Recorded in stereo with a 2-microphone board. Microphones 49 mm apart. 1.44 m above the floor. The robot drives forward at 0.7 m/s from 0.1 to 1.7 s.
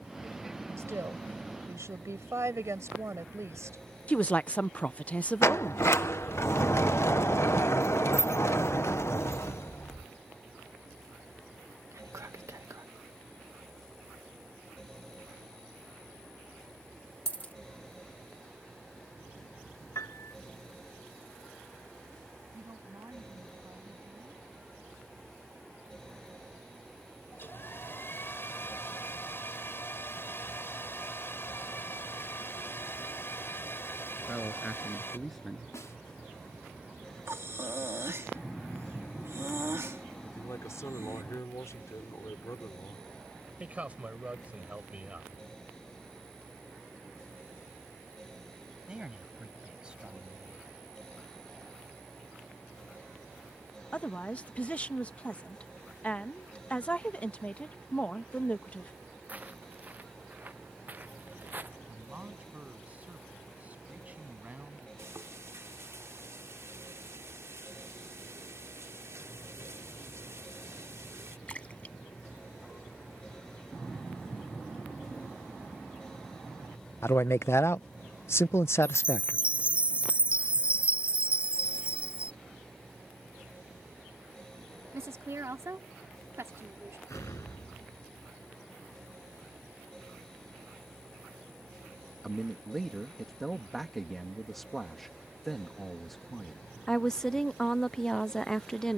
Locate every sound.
0.8 s a woman speaking: 65° right (ahead or behind); by 3.8 s 70° right (ahead or behind)
4.1 s a woman speaking: 30° left (ahead or behind)
5.4 s a sliding door: 60° left (ahead or behind)
11.9 s whispering: 85° right
17.3 s a dropped coin: 30° left (ahead or behind)
19.9 s a piano: 80° left
22.5 s a woman speaking: 70° right (ahead or behind)
27.3 s a hair dryer: 50° left (ahead or behind)
34.2 s a man speaking: 5° left (ahead or behind)
35.7 s a snare drum: 85° left
37.3 s breathing: 65° right (ahead or behind)
40.2 s a man speaking: 85° left
43.6 s a man speaking: 30° right (ahead or behind)
48.9 s a man speaking: 20° right (ahead or behind)
53.9 s a woman speaking: 25° left (ahead or behind)
59.3 s footsteps: 30° right (ahead or behind); by 61.8 s 40° right (ahead or behind)
61.9 s a man speaking: 30° right (ahead or behind)
65.0 s frying: 70° right (ahead or behind)
71.5 s a splash: 25° left (ahead or behind)
77.0 s a man speaking: 60° left (ahead or behind)
78.8 s a chime: 25° right (ahead or behind)
84.9 s a woman speaking: 65° right (ahead or behind)
87.1 s an explosion: 85° left
92.2 s a man speaking: 5° left (ahead or behind)
96.9 s a woman speaking: 15° left (ahead or behind)